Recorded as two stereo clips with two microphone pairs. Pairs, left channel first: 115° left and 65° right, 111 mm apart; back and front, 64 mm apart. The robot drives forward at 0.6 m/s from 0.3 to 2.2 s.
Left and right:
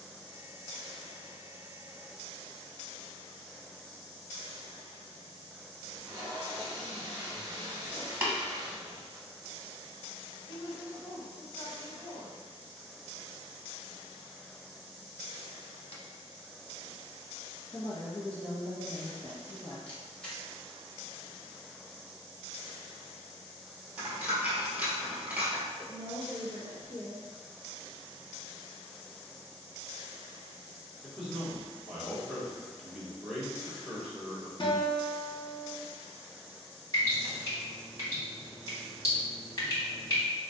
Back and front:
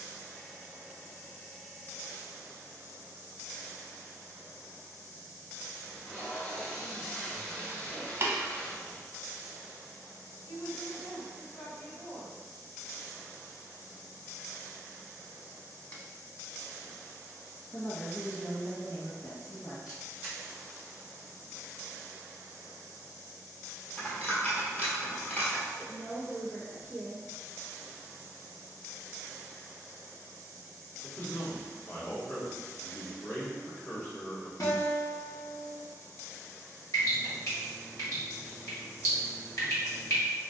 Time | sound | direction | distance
5.8 | tape being pulled | 110° right | 0.9 m
8.2 | tapping | 10° right | 0.8 m
10.5 | a woman speaking | 170° left | 1.4 m
15.9 | a snare drum | 120° left | 0.6 m
17.7 | a woman speaking | 140° left | 1.1 m
19.9 | a camera shutter | 165° right | 1.0 m
24.0 | a dropped coin | 135° right | 1.1 m
25.8 | a woman speaking | 100° right | 1.4 m
31.0 | a man speaking | 155° right | 1.1 m
34.6 | a guitar | 155° left | 0.6 m
36.9 | dripping | 170° left | 1.5 m